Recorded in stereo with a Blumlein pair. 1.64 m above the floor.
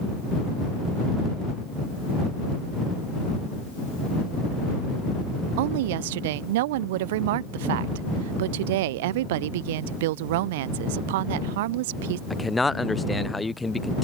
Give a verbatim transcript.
Only yesterday, no one would have remarked the fact, but today everybody began to build romances upon that harmless piece. I cannot understand how you can be content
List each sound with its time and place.
5.6 s a woman speaking: 50° right
12.3 s a man speaking: 5° left